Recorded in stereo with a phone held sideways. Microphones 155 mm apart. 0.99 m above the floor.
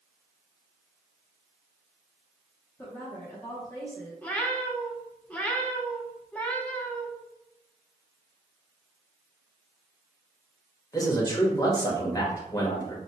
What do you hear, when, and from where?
2.8 s a woman speaking: 15° left (ahead or behind), 0.9 m
4.2 s a cat meowing: 10° left (ahead or behind), 0.7 m
10.9 s a man speaking: 20° left (ahead or behind), 1.2 m